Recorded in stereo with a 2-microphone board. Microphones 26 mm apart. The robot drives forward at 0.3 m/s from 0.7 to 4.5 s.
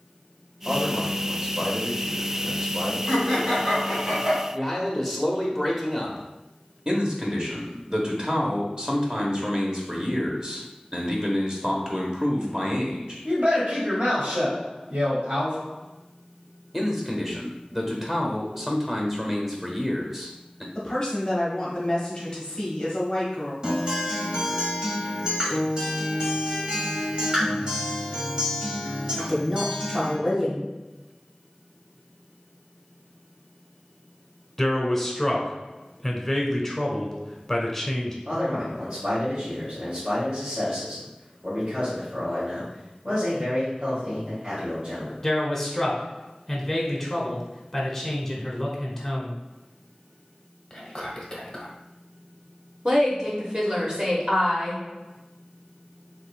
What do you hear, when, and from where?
0.7 s a man speaking: 20° right (ahead or behind), 1.6 m; by 3.0 s 25° right (ahead or behind), 1.4 m
3.1 s laughter: 20° right (ahead or behind), 1.6 m
4.5 s a man speaking: centre (ahead or behind), 0.8 m
6.8 s a man speaking: 30° right (ahead or behind), 1.0 m
13.2 s a man speaking: 55° right (ahead or behind), 1.4 m
16.7 s a man speaking: 10° right (ahead or behind), 1.0 m
20.8 s a woman speaking: 30° left (ahead or behind), 1.4 m
23.6 s a guitar: 25° right (ahead or behind), 1.6 m
29.2 s a woman speaking: 20° right (ahead or behind), 1.7 m
34.6 s a man speaking: 5° left (ahead or behind), 1.0 m
38.2 s a man speaking: 40° right (ahead or behind), 1.9 m
45.2 s a man speaking: 10° left (ahead or behind), 1.1 m
50.7 s whispering: 30° left (ahead or behind), 1.5 m
52.9 s a woman speaking: 30° right (ahead or behind), 1.2 m